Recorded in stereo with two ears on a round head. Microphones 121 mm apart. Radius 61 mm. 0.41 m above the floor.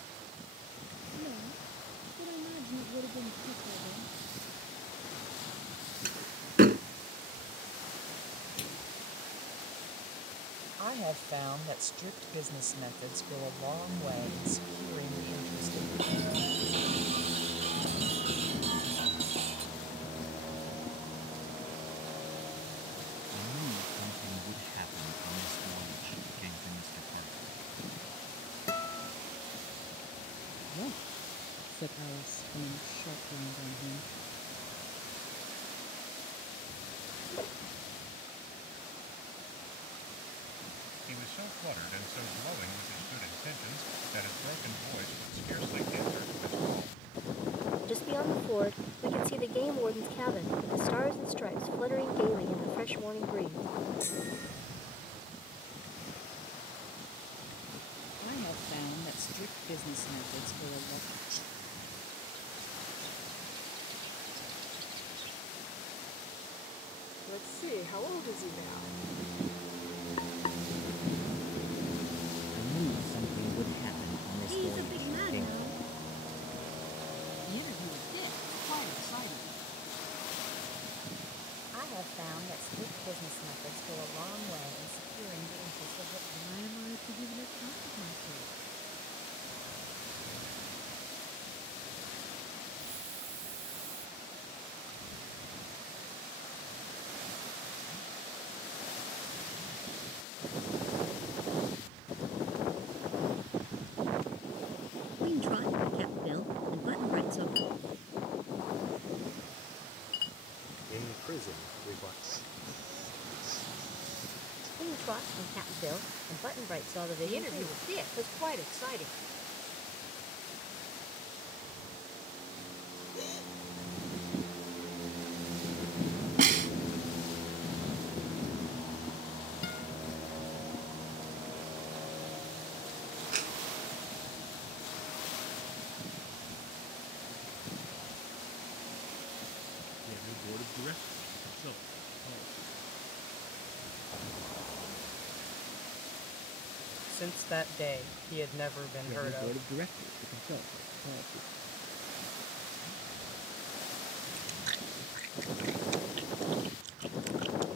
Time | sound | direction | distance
1.2 | a woman speaking | 65° right (ahead or behind) | ?
6.0 | a door slam | 75° right (ahead or behind) | ?
8.6 | a microwave | 40° left (ahead or behind) | ?
10.8 | a woman speaking | 40° right (ahead or behind) | ?
16.0 | breaking glass | 50° right (ahead or behind) | ?
23.3 | a man speaking | 70° right (ahead or behind) | ?
28.7 | a guitar | 25° left (ahead or behind) | ?
30.7 | a woman speaking | 35° left (ahead or behind) | ?
37.3 | a whoosh | 20° left (ahead or behind) | ?
41.1 | a man speaking | 65° right (ahead or behind) | ?
47.9 | a woman speaking | 10° left (ahead or behind) | ?
54.0 | a chime | 20° left (ahead or behind) | ?
58.2 | a woman speaking | 80° left | ?
61.1 | a bird | 35° right (ahead or behind) | ?
67.3 | a woman speaking | 45° left (ahead or behind) | ?
70.2 | frying | 40° left (ahead or behind) | ?
72.5 | a man speaking | 20° left (ahead or behind) | ?
74.5 | a woman speaking | 55° right (ahead or behind) | ?
77.5 | a woman speaking | 35° left (ahead or behind) | ?
81.7 | a woman speaking | 15° right (ahead or behind) | ?
86.3 | a woman speaking | 10° left (ahead or behind) | ?
92.8 | a hiss | 50° right (ahead or behind) | ?
105.2 | a woman speaking | 55° right (ahead or behind) | ?
107.5 | a clink | 80° left | ?
110.9 | a man speaking | 25° left (ahead or behind) | ?
112.2 | a squeak | 65° right (ahead or behind) | ?
114.8 | a woman speaking | 10° right (ahead or behind) | ?
117.2 | a woman speaking | 5° right (ahead or behind) | ?
123.1 | a gasp | 50° left (ahead or behind) | ?
126.4 | a snare drum | 70° right (ahead or behind) | ?
129.6 | a guitar | 75° left (ahead or behind) | ?
133.3 | a clap | 65° right (ahead or behind) | ?
140.1 | a man speaking | 65° left (ahead or behind) | ?
144.1 | an explosion | 20° left (ahead or behind) | ?
147.1 | a man speaking | 15° left (ahead or behind) | ?
149.1 | a man speaking | 80° right | ?
154.2 | chewing | 60° right (ahead or behind) | ?